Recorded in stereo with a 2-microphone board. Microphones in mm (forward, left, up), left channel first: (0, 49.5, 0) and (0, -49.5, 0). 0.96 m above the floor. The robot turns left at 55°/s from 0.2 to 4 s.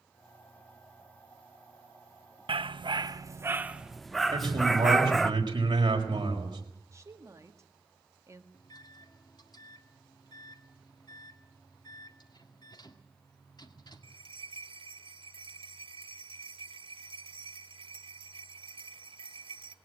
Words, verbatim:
That's going to march nineteen and a half miles. She might. If...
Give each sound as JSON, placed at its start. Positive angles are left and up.
{"t": 2.5, "sound": "a dog barking", "azimuth_deg": -100, "distance_m": 0.7}
{"t": 4.3, "sound": "a man speaking", "side_deg": -45, "distance_m": 5.0}
{"t": 6.9, "sound": "a woman speaking", "side_deg": -30, "distance_m": 1.9}
{"t": 8.5, "sound": "a microwave", "side_deg": 45, "distance_m": 1.9}
{"t": 14.0, "sound": "a bell", "side_deg": -65, "distance_m": 1.5}